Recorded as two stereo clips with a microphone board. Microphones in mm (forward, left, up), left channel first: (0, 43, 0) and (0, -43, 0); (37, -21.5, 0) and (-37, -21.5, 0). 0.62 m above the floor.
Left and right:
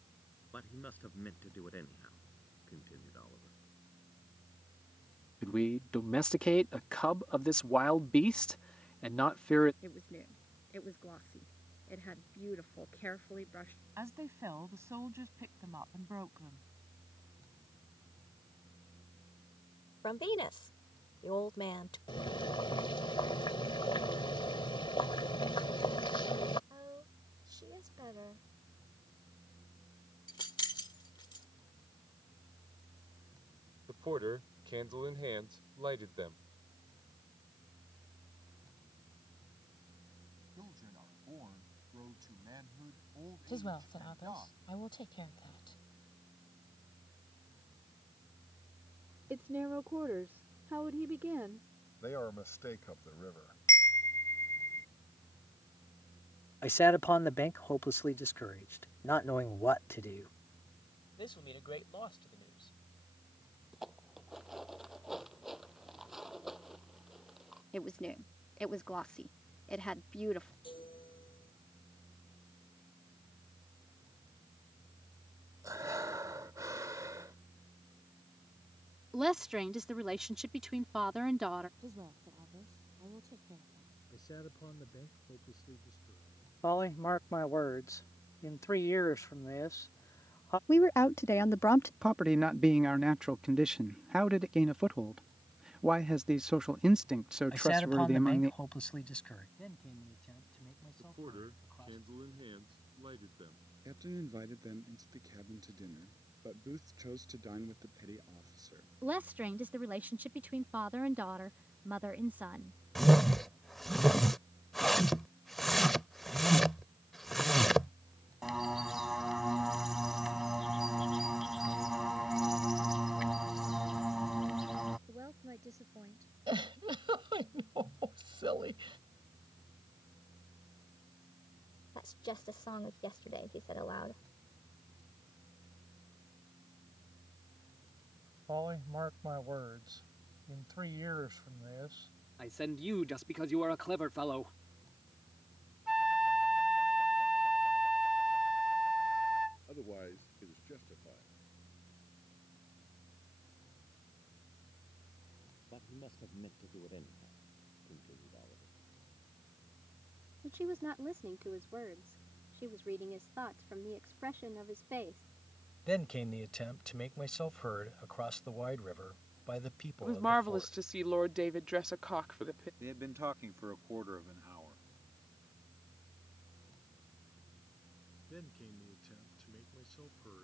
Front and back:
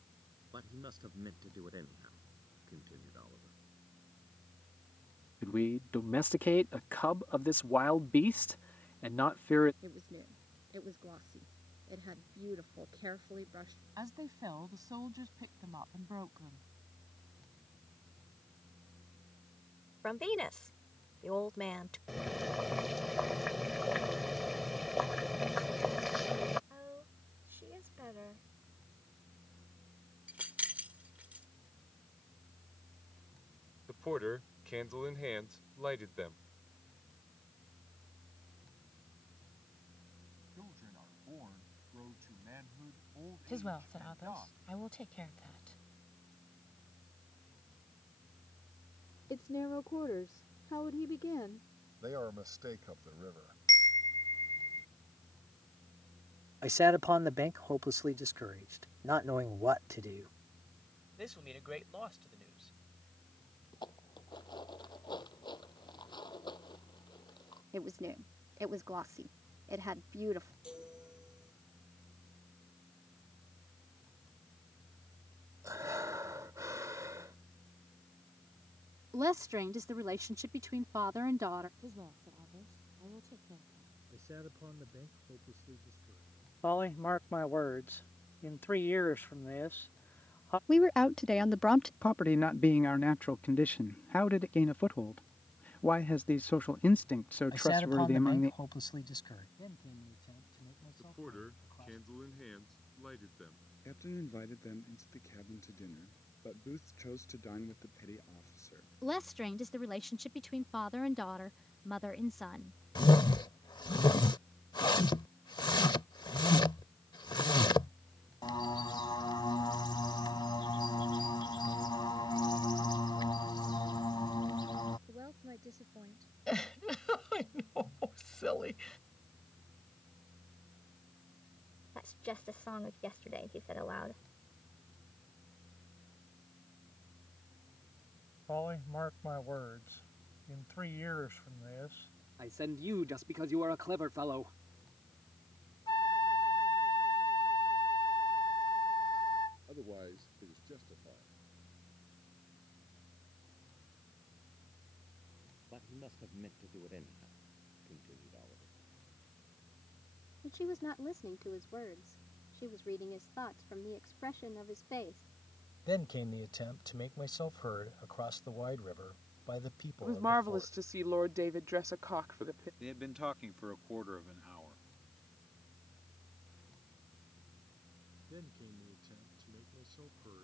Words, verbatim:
But he must have meant to do it anyhow, continued Oliver. Could we domesticate a cub of this wild beast and not fear it? It was new. It was glossy. It had beautiful, carefully brushed... As they fell, the soldiers picked them up and broke them. From Venus, the old man... Oh, she is better. The porter, candle in hand, lighted them. Children are born, grow to manhood, old age. 'Tis well, said Athos. I will take care of that. It's narrow quarters. How would he begin? They are a mistake up the river. I sat upon the bank hopelessly discouraged, not knowing what to do. This will mean a great loss to the news. It was new. It was glossy. It had beautiful... Less strained is the relationship between father and daughter. 'Tis well, said Athos. I will take care of that. I sat upon the bank hopelessly discouraged. Polly, mark my words. In three years from this... We were out today on the Brompton... Property not being our natural condition, how did it gain a foothold? Why has the social instinct so I trustworthy among the... I sat upon the bank hopelessly discouraged. Then came the attempt to make myself... The porter, candle in hand, lighted them. Captain invited them into the cabin to dinner, but Booth chose to dine with the petty officer. Less strained is the relationship between father and daughter, mother and son. The wealth might disappoint. I know, silly. That's just a song of yesterday, he said aloud. Polly, mark my words. In three years from this... I send you just because you are a clever fellow. Otherwise, it is justified. But he must have meant to do it anyhow, continued Oliver. But she was not listening to his words. She was reading his thoughts from the expression of his face. Then came the attempt to make myself heard across the wide river by the people. It was marvelous to see Lord David dress a cock for the pit. They had been talking for a quarter of an hour. Then came the attempt to make myself heard.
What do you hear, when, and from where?
0.5 s a man speaking: 165° left; by 3.6 s 140° left
5.4 s a man speaking: 25° left
9.8 s a woman speaking: 160° left
14.0 s a woman speaking: 145° right
20.0 s a woman speaking: 80° left
22.1 s boiling: 90° left
26.7 s a woman speaking: 120° right
30.3 s keys jangling: 110° left
33.9 s a man speaking: 100° right
40.6 s a man speaking: 125° right
43.5 s a woman speaking: 75° left
49.3 s a woman speaking: 25° right
52.0 s a man speaking: 150° left
53.7 s a chime: 35° left
56.6 s a man speaking: 145° left
61.2 s a man speaking: 95° left
63.7 s dishes clattering: 5° right
67.7 s a woman speaking: 165° left
70.6 s a chime: 105° left
75.6 s breathing: 135° right
79.1 s a woman speaking: 170° right
81.8 s a woman speaking: 135° right
84.1 s a man speaking: 130° left
86.6 s a man speaking: 55° left
90.7 s a woman speaking: 75° left
92.0 s a man speaking: 20° right
97.5 s a man speaking: 10° left
99.6 s a man speaking: 10° left
101.0 s a man speaking: 85° right
103.8 s a man speaking: 45° right
109.0 s a woman speaking: 85° right
113.0 s a whoosh: 5° left
118.4 s a bird: 5° right
125.1 s a woman speaking: 140° right
126.5 s a giggle: 80° right
131.9 s a woman speaking: 70° left
138.5 s a man speaking: 55° right
142.4 s a man speaking: straight behind
145.9 s a flute: 5° right
149.7 s a man speaking: 155° left
155.7 s a man speaking: 100° left
160.4 s a woman speaking: 30° right
165.9 s a man speaking: 10° left
170.0 s a woman speaking: 170° right
172.8 s a man speaking: 110° right
178.3 s a man speaking: 175° left